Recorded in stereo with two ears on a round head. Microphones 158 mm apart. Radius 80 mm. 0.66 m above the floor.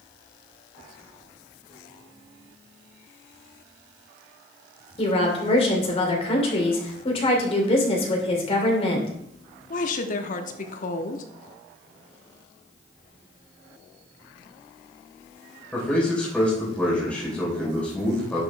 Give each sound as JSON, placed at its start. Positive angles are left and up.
{"t": 5.0, "sound": "a woman speaking", "side_deg": 35, "distance_m": 2.0}
{"t": 9.7, "sound": "a woman speaking", "side_deg": 50, "distance_m": 0.9}
{"t": 15.7, "sound": "a man speaking", "side_deg": 10, "distance_m": 3.0}